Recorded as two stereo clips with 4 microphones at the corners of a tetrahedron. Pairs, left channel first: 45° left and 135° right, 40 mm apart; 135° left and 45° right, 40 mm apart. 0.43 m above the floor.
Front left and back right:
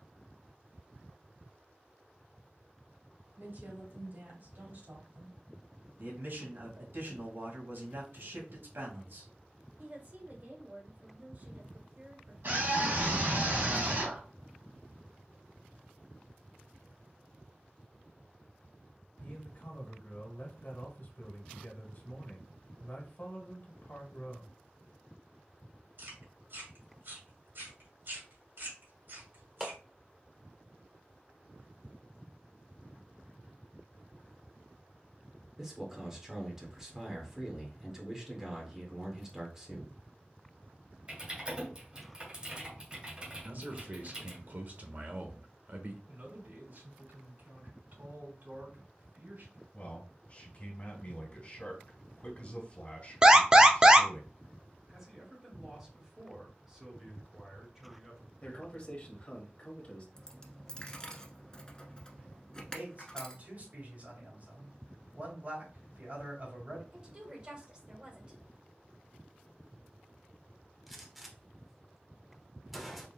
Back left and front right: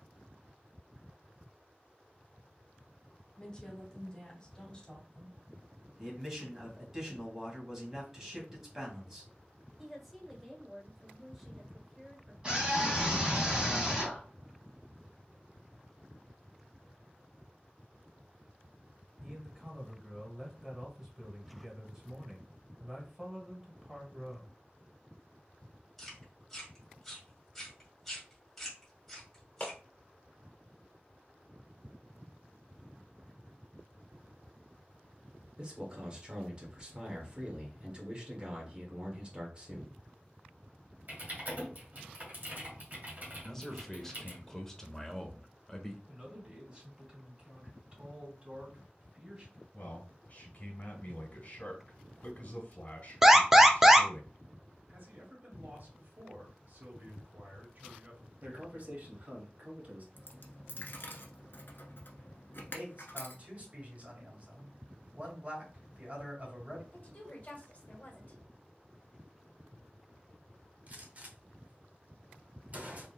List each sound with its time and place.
3.4 s a woman speaking: 155° right, 3 m
6.0 s a man speaking: 125° right, 2 m
9.8 s a woman speaking: 130° right, 1.4 m
12.4 s a scream: 110° right, 2.5 m
19.2 s a man speaking: 35° left, 1.8 m
26.0 s chewing: 140° right, 2 m
29.6 s a clap: 140° left, 1.3 m
35.6 s a man speaking: 65° right, 1.5 m
41.1 s typing on a keyboard: 75° right, 2 m
43.4 s a man speaking: 155° right, 1.1 m
46.1 s a man speaking: 110° right, 2.5 m
49.7 s a man speaking: 85° left, 1.9 m
53.2 s an alarm: 110° right, 0.5 m
54.9 s a man speaking: 60° right, 1.8 m
58.4 s a man speaking: 10° right, 1.6 m
60.1 s a dropped coin: 115° left, 0.9 m
62.7 s a man speaking: 95° right, 3 m
66.9 s a woman speaking: 175° left, 1.6 m
70.9 s a gunshot: 50° right, 0.8 m